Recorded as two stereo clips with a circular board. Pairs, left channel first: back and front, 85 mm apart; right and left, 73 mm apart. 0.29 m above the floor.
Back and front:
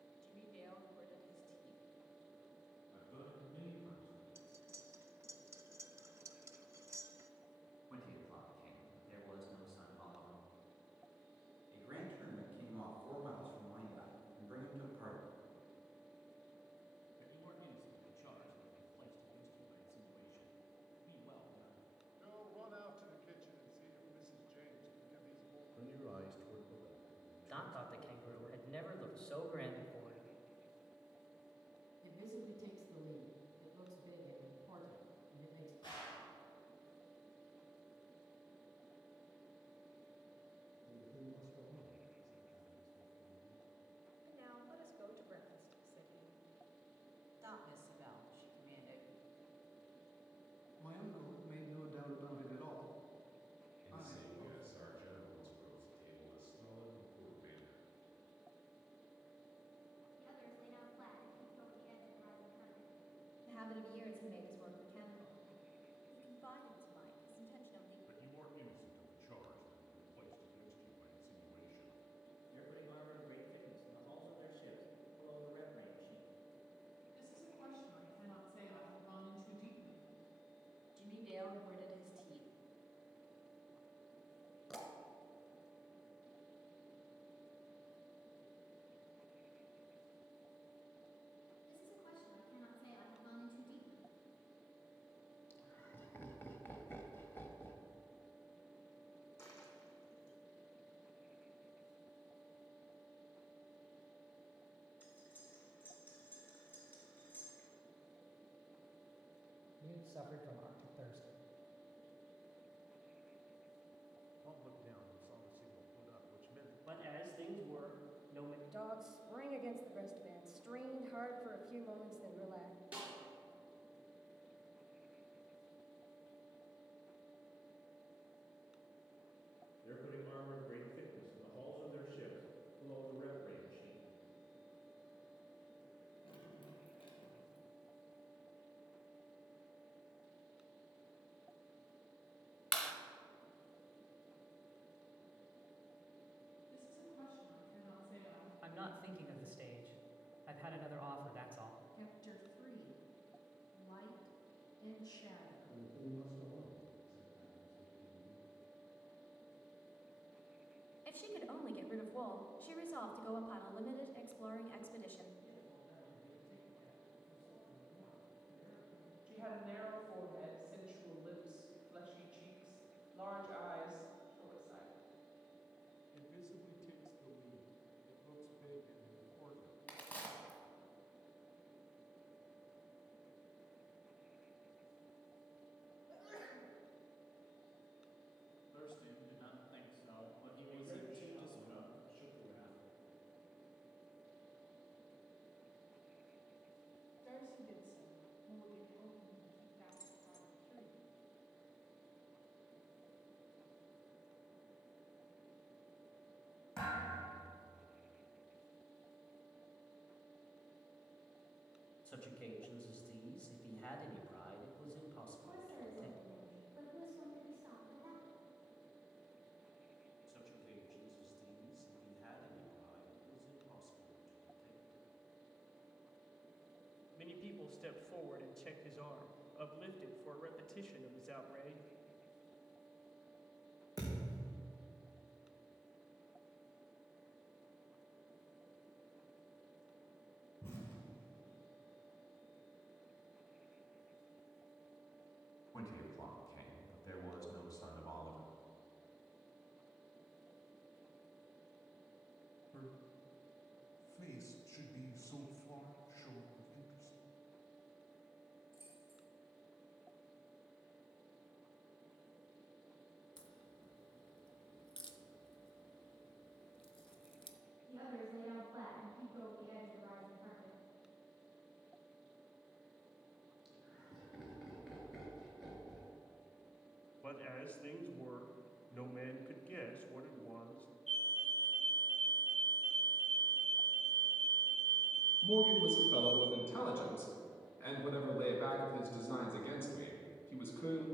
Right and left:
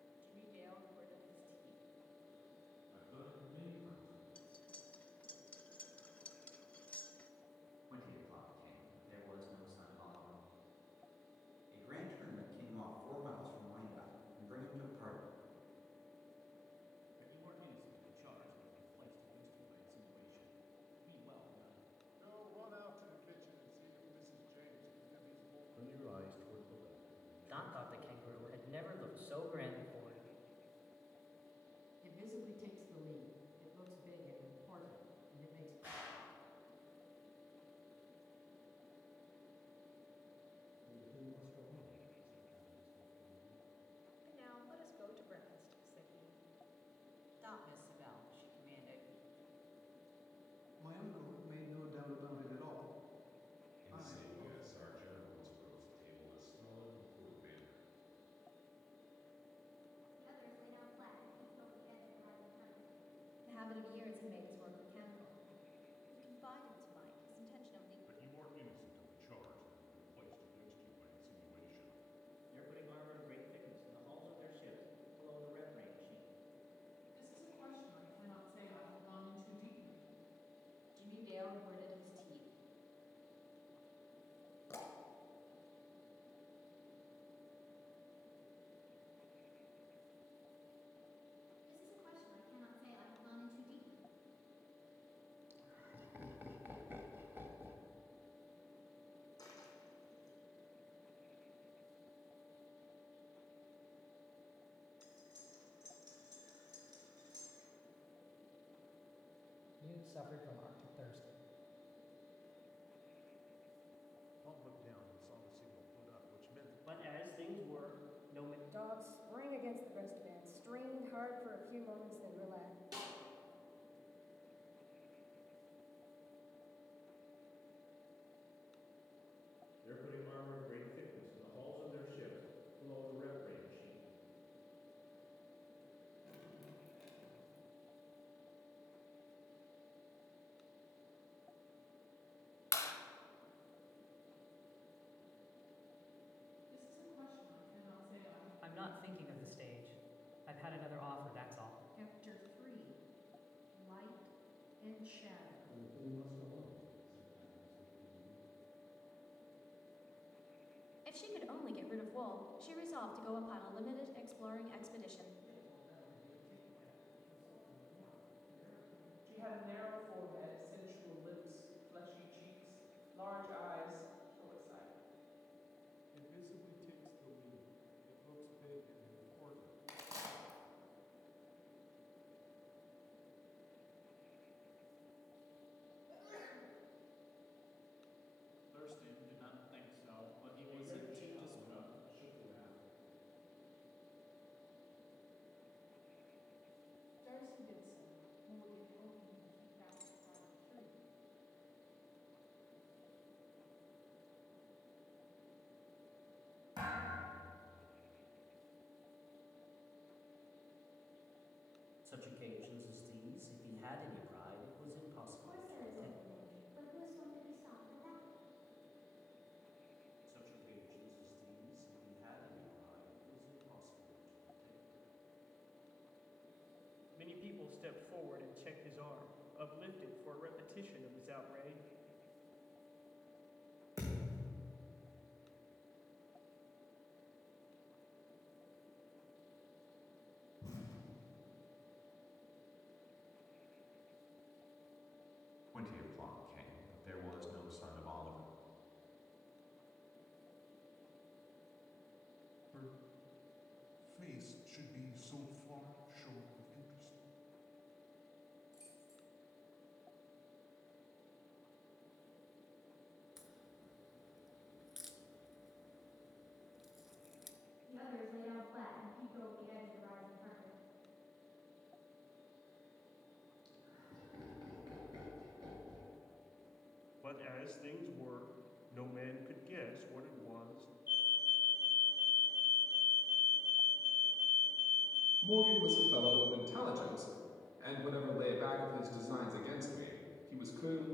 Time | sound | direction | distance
0.2 | a woman speaking | 105° left | 1.2 m
2.9 | a man speaking | 115° left | 3 m
4.3 | cutlery clinking | 30° right | 0.7 m
7.9 | a man speaking | 90° left | 2.5 m
11.7 | a man speaking | 65° left | 4 m
17.2 | a man speaking | 130° left | 1.9 m
22.2 | a man speaking | 75° left | 1.2 m
25.8 | a man speaking | 75° left | 0.9 m
27.5 | a man speaking | 115° left | 1.2 m
32.0 | a man speaking | 40° left | 3 m
35.8 | a gunshot | 155° left | 3.5 m
40.9 | a man speaking | 30° left | 2.5 m
44.2 | a woman speaking | 15° left | 1.0 m
47.4 | a woman speaking | 45° left | 1.3 m
50.8 | a man speaking | 115° left | 2 m
53.8 | a man speaking | 60° left | 4 m
60.2 | a woman speaking | 95° left | 2.5 m
63.5 | a woman speaking | 125° left | 1.6 m
66.1 | a woman speaking | 160° right | 1.2 m
68.1 | a man speaking | 160° right | 1.3 m
72.5 | a man speaking | 160° left | 2.5 m
77.1 | a woman speaking | 155° right | 3 m
81.0 | a woman speaking | 80° left | 2.5 m
84.7 | a pop | 100° right | 1.8 m
91.7 | a woman speaking | 165° left | 3.5 m
95.5 | laughter | 130° left | 1.2 m
99.4 | a dropped coin | 125° right | 2.5 m
105.0 | cutlery clinking | 110° left | 2.5 m
109.8 | a man speaking | 15° left | 1.1 m
114.4 | a man speaking | 20° right | 0.9 m
116.9 | a man speaking | 45° left | 1.0 m
118.7 | a woman speaking | 80° left | 1.1 m
122.9 | a snare drum | 75° left | 4 m
129.8 | a man speaking | 160° right | 3 m
136.2 | dripping | straight behind | 2 m
142.7 | a clap | 100° right | 1.0 m
146.7 | a woman speaking | 115° left | 4.5 m
148.6 | a man speaking | 50° left | 1.2 m
151.9 | a woman speaking | 160° left | 2 m
155.7 | a man speaking | 80° left | 4 m
161.1 | a woman speaking | 145° right | 1.0 m
165.4 | a man speaking | 175° right | 4.5 m
169.3 | a woman speaking | 70° left | 1.4 m
176.1 | a man speaking | 140° right | 1.7 m
179.9 | a crack | 110° left | 1.7 m
186.1 | a sneeze | 85° left | 3 m
188.7 | a man speaking | 175° left | 2.5 m
190.7 | a man speaking | 90° left | 4.5 m
197.2 | a woman speaking | 125° right | 1.5 m
199.9 | keys jangling | 165° right | 1.0 m
206.8 | a thud | 100° left | 3.5 m
212.1 | a man speaking | 115° left | 1.5 m
215.3 | a woman speaking | 55° left | 2 m
220.3 | a man speaking | 90° left | 2 m
227.2 | a man speaking | 110° left | 0.9 m
234.0 | a thud | 130° left | 3 m
240.6 | an explosion | 125° right | 3.5 m
245.7 | a man speaking | 175° left | 1.9 m
252.7 | a man speaking | 175° left | 1.1 m
258.7 | keys jangling | 60° left | 3.5 m
263.4 | a crack | 175° left | 0.7 m
267.9 | a woman speaking | 45° left | 3 m
273.6 | laughter | 90° left | 4 m
277.2 | a man speaking | 140° right | 1.0 m
281.1 | a fire alarm | 90° left | 2.5 m
285.4 | a man speaking | 120° left | 3 m